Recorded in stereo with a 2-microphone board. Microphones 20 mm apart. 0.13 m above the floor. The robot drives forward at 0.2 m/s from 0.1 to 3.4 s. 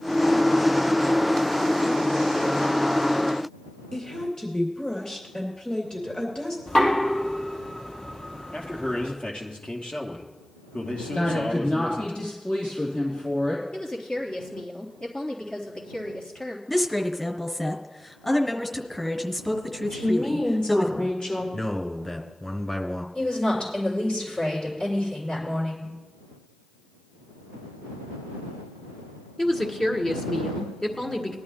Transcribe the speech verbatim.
It had to be brushed and plated. A dust. After her and his affections came Selwyn, who they soon Dinah saw could not be displeased with him for it. It was a curious meal, if only because of the curious term. This great example set, other members took courage and spoke the truth freely. So with Rachel, know that one by one. He was not in the least afraid of anything that morning. It was a curious meal, if only because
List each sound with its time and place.
3.9 s a woman speaking: 40° left (ahead or behind), 3 m
6.7 s knocking: 45° left (ahead or behind), 2.5 m
8.5 s a man speaking: 65° left (ahead or behind), 3 m
11.1 s a woman speaking: 70° left (ahead or behind), 3.5 m
13.7 s a woman speaking: 50° left (ahead or behind), 3.5 m
16.7 s a woman speaking: 15° left (ahead or behind), 1.6 m
19.9 s a woman speaking: 60° left (ahead or behind), 7 m
21.5 s a man speaking: 25° left (ahead or behind), 1.5 m
23.1 s a woman speaking: 55° left (ahead or behind), 6.5 m
29.4 s a woman speaking: 35° left (ahead or behind), 1.8 m